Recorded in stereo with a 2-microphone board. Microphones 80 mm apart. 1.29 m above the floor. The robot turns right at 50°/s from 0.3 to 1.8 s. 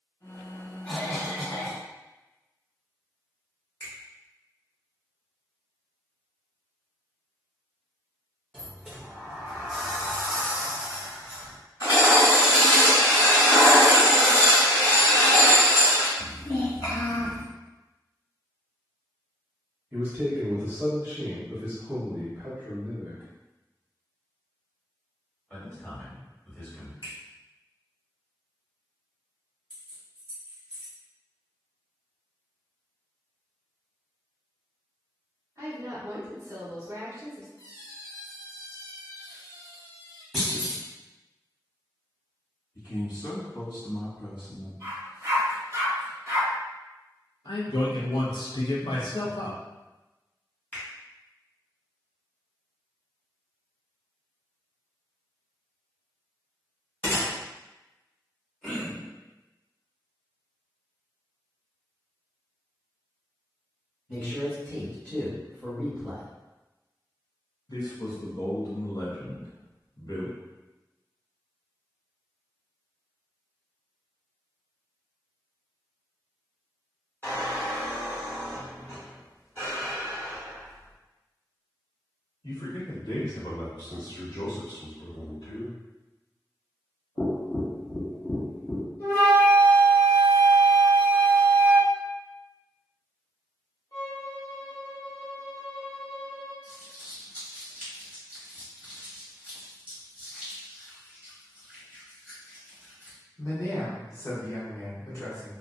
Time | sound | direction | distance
0.8 | a cough | 15° left | 1.1 m
3.8 | a finger snap | 20° left (ahead or behind) | 1.3 m
8.5 | a sliding door | 10° right (ahead or behind) | 0.6 m
11.8 | hammering | 70° left (ahead or behind) | 1.5 m
16.2 | a child speaking | 55° left (ahead or behind) | 1.0 m
19.9 | a man speaking | 25° right (ahead or behind) | 0.8 m
25.5 | a man speaking | 15° left (ahead or behind) | 1.3 m
27.0 | a finger snap | 70° left (ahead or behind) | 0.9 m
29.7 | keys jangling | 15° right (ahead or behind) | 1.1 m
35.6 | a woman speaking | 35° right (ahead or behind) | 0.9 m
37.6 | a squeak | 45° left (ahead or behind) | 0.6 m
40.3 | a clunk | 5° left (ahead or behind) | 1.3 m
42.8 | a man speaking | 75° left (ahead or behind) | 1.5 m
44.8 | a dog barking | 30° right (ahead or behind) | 1.1 m
47.5 | a man speaking | 80° left | 0.5 m
50.7 | a finger snap | 20° left (ahead or behind) | 1.0 m
57.0 | a gunshot | 20° left (ahead or behind) | 1.5 m
58.6 | throat clearing | 10° left (ahead or behind) | 1.0 m
64.1 | a man speaking | 20° left (ahead or behind) | 1.5 m
67.7 | a man speaking | 60° left (ahead or behind) | 0.7 m
77.2 | a squeak | 30° left (ahead or behind) | 1.2 m
82.4 | a man speaking | 75° left (ahead or behind) | 1.2 m
87.2 | tapping | 30° left (ahead or behind) | 0.6 m
89.0 | a flute | 35° left (ahead or behind) | 1.2 m
93.9 | a violin | 60° left (ahead or behind) | 0.8 m
96.6 | crumpling | 20° right (ahead or behind) | 1.1 m
103.4 | a man speaking | 40° left (ahead or behind) | 0.7 m